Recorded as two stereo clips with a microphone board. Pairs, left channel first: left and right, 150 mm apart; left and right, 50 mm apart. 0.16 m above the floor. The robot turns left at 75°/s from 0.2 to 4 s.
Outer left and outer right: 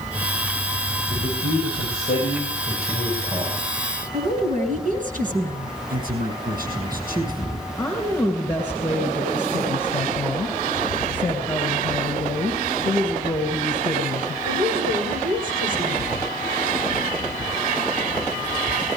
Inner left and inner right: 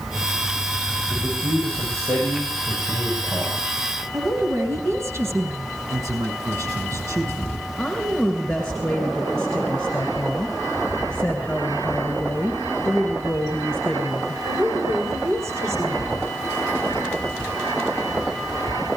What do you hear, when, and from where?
1.1 s a man speaking: 145° left, 6 m; by 4.0 s 75° right, 6 m
4.1 s a woman speaking: 65° right (ahead or behind), 3.5 m
5.9 s a man speaking: 75° right (ahead or behind), 5.5 m
7.8 s a woman speaking: 10° left (ahead or behind), 2 m
14.4 s a woman speaking: 60° right (ahead or behind), 7 m